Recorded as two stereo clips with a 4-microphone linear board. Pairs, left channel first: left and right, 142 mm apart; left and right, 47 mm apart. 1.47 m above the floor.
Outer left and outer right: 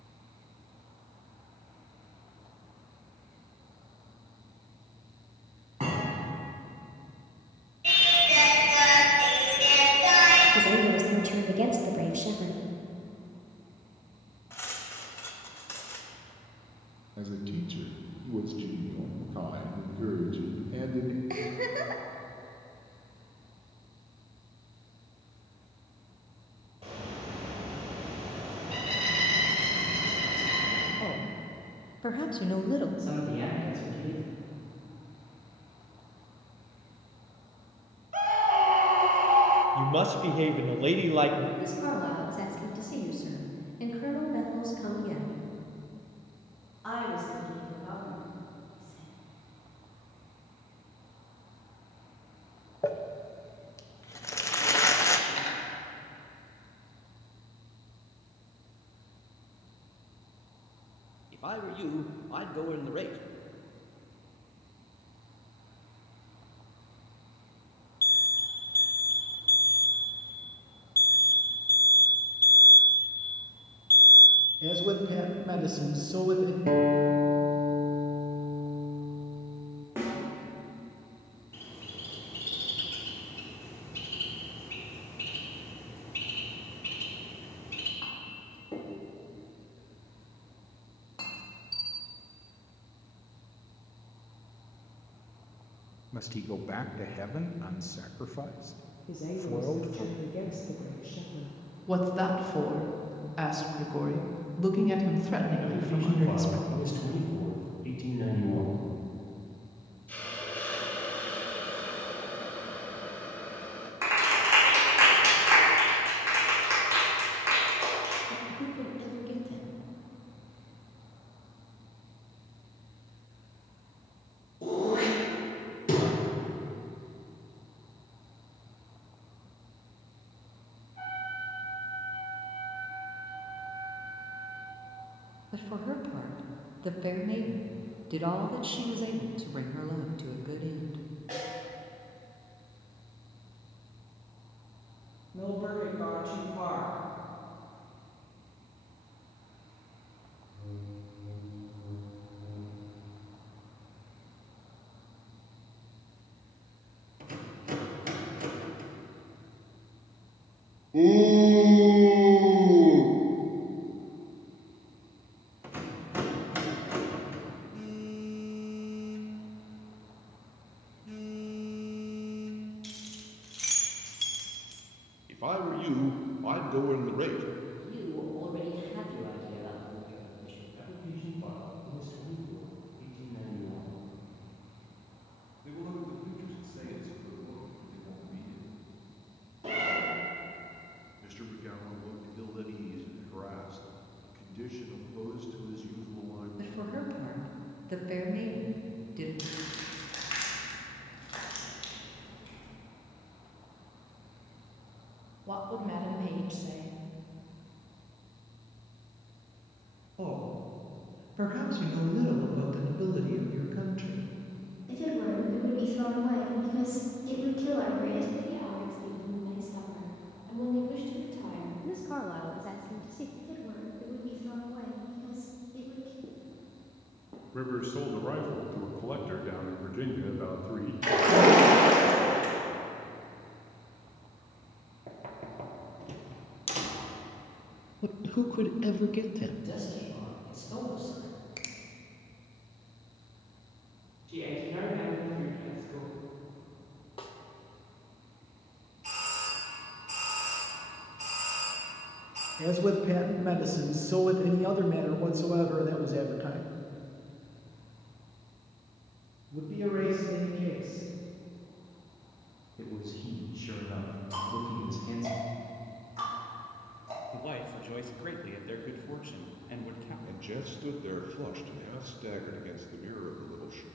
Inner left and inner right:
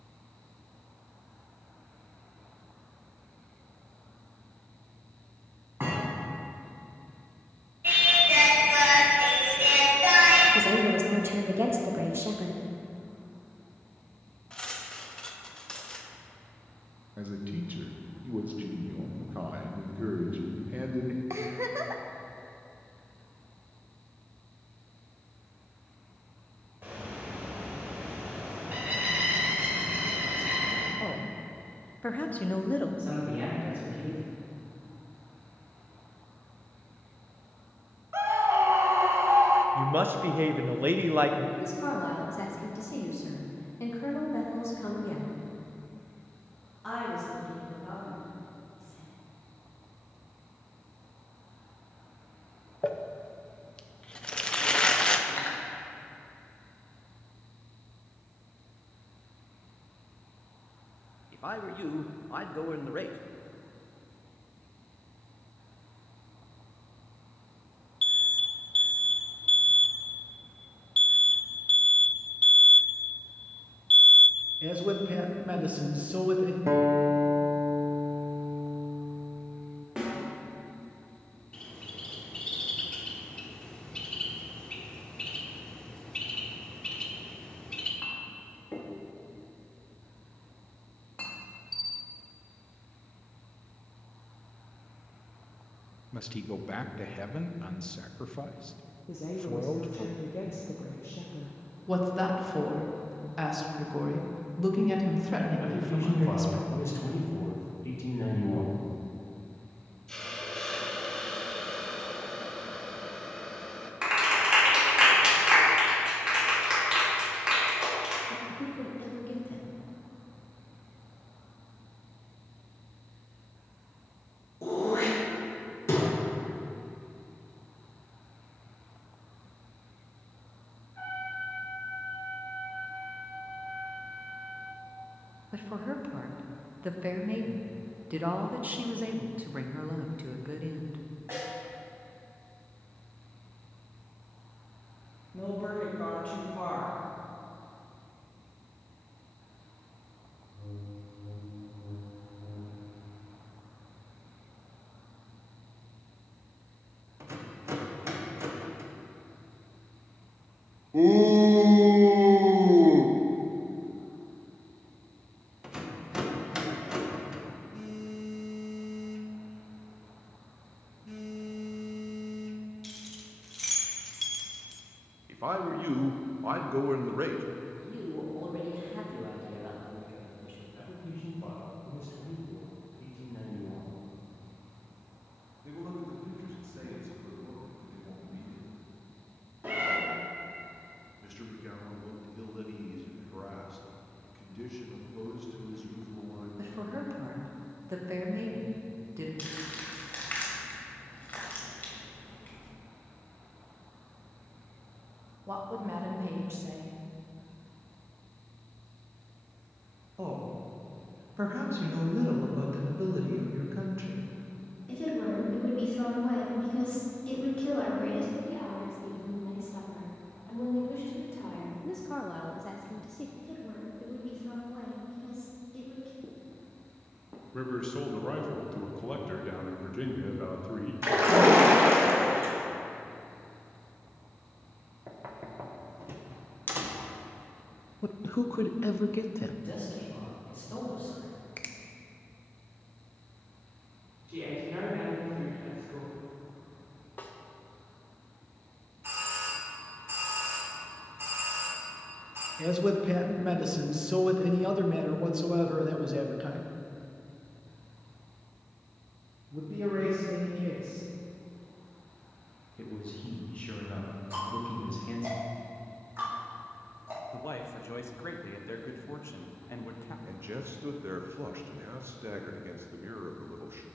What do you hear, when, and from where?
5.8 s a thud: 60° right (ahead or behind), 3.5 m
7.8 s singing: 55° right (ahead or behind), 1.8 m
10.6 s a woman speaking: 60° right (ahead or behind), 0.8 m
14.5 s cutlery clinking: 15° left (ahead or behind), 0.9 m
17.2 s a man speaking: 40° right (ahead or behind), 1.0 m
21.3 s a giggle: 75° right (ahead or behind), 0.6 m
26.8 s a bird: 45° right (ahead or behind), 2.5 m
31.0 s a woman speaking: 35° left (ahead or behind), 0.7 m
33.0 s a man speaking: 45° right (ahead or behind), 3 m
38.1 s a scream: 70° right (ahead or behind), 0.9 m
39.8 s a woman speaking: 50° right (ahead or behind), 0.6 m
41.6 s a woman speaking: 75° left (ahead or behind), 1.2 m
46.8 s a woman speaking: 5° left (ahead or behind), 3 m
52.8 s crumpling: 20° left (ahead or behind), 0.6 m
55.3 s cutlery clinking: 50° left (ahead or behind), 1.1 m
61.3 s a man speaking: 50° left (ahead or behind), 0.6 m
68.0 s an alarm: 20° left (ahead or behind), 0.5 m
74.6 s a man speaking: 30° right (ahead or behind), 0.9 m
76.7 s a guitar: 80° right, 0.6 m
80.0 s a snare drum: 20° right (ahead or behind), 3 m
81.5 s a bird: 20° left (ahead or behind), 1.1 m
88.0 s a clink: 30° left (ahead or behind), 1.1 m
91.7 s a bell: centre (ahead or behind), 0.6 m
96.1 s a man speaking: 20° left (ahead or behind), 0.5 m
99.1 s a woman speaking: 70° left (ahead or behind), 0.7 m
101.9 s a woman speaking: centre (ahead or behind), 1.1 m
105.6 s a man speaking: 80° left, 1.8 m
110.1 s a hiss: 10° left (ahead or behind), 0.8 m
114.0 s a clap: 20° right (ahead or behind), 2.5 m
118.3 s a man speaking: 45° left (ahead or behind), 1.1 m
124.6 s throat clearing: 75° left (ahead or behind), 1.8 m
130.9 s a trumpet: 55° left (ahead or behind), 3.5 m
135.5 s a woman speaking: 35° right (ahead or behind), 0.8 m
141.3 s a snare drum: 70° right (ahead or behind), 3.5 m
145.3 s a woman speaking: 35° left (ahead or behind), 2 m
150.5 s a whoosh: 65° right (ahead or behind), 2 m
157.2 s a rattle: 75° right (ahead or behind), 1.0 m
160.9 s a shout: 70° right (ahead or behind), 0.7 m
165.6 s a rattle: 15° right (ahead or behind), 1.1 m
167.7 s a phone buzzing: centre (ahead or behind), 1.0 m
172.8 s keys jangling: centre (ahead or behind), 1.2 m
175.3 s a man speaking: 60° right (ahead or behind), 0.7 m
177.8 s a woman speaking: 50° right (ahead or behind), 2.5 m
180.8 s a man speaking: 60° left (ahead or behind), 1.4 m
185.6 s a man speaking: 80° right, 2.0 m
189.6 s a cat meowing: 50° right (ahead or behind), 1.7 m
191.2 s a man speaking: centre (ahead or behind), 1.5 m
196.6 s a woman speaking: 80° right, 1.3 m
199.4 s crumpling: 40° left (ahead or behind), 2 m
205.5 s a woman speaking: 65° right (ahead or behind), 1.3 m
210.2 s a woman speaking: 75° right (ahead or behind), 1.5 m
214.9 s a woman speaking: 25° left (ahead or behind), 3.5 m
218.3 s a woman speaking: 75° left (ahead or behind), 3 m
221.8 s a woman speaking: 10° left (ahead or behind), 0.5 m
223.4 s a woman speaking: 15° left (ahead or behind), 1.8 m
226.2 s footsteps: 25° right (ahead or behind), 2 m; by 228.5 s 55° right (ahead or behind), 3 m
227.5 s a man speaking: 15° left (ahead or behind), 0.9 m
231.0 s a splash: 70° right (ahead or behind), 1.4 m
235.1 s knocking: 55° right (ahead or behind), 0.9 m
236.7 s scissors: 45° left (ahead or behind), 1.0 m
238.0 s a man speaking: 70° left (ahead or behind), 0.5 m
239.6 s a man speaking: 45° left (ahead or behind), 3 m
241.6 s a finger snap: 40° left (ahead or behind), 0.6 m
244.3 s a woman speaking: 50° right (ahead or behind), 3.5 m
247.2 s a snare drum: 40° left (ahead or behind), 0.8 m
249.0 s a doorbell: 60° right (ahead or behind), 1.4 m
252.6 s a man speaking: 15° right (ahead or behind), 1.0 m
259.5 s a man speaking: 80° right, 1.2 m
262.8 s a man speaking: 25° left (ahead or behind), 1.2 m
264.3 s ticking: 55° right (ahead or behind), 3.5 m
267.3 s a man speaking: 75° left (ahead or behind), 0.8 m
270.2 s a man speaking: 60° right (ahead or behind), 0.7 m